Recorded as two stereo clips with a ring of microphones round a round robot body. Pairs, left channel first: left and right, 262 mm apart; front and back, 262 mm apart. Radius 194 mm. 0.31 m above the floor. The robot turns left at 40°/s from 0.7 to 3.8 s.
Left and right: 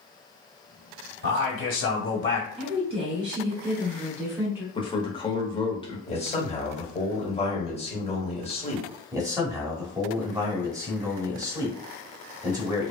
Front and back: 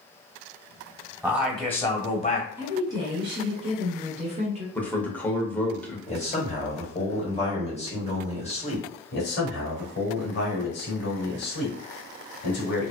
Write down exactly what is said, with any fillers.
I guess I'll go back. Every day she had given her a different drink. But for the colored vote. Yet somehow the whole environment seemed only asleep. Yet somehow the whole environment seemed only asleep. And to where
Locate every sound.
1.2 s a man speaking: 100° left, 1.4 m; by 2.5 s 50° left, 1.4 m
2.6 s a woman speaking: 110° right, 1.1 m; by 4.7 s 160° right, 1.1 m
4.8 s a man speaking: 75° left, 0.9 m
6.1 s a man speaking: 45° left, 1.7 m
9.1 s a man speaking: 20° right, 1.3 m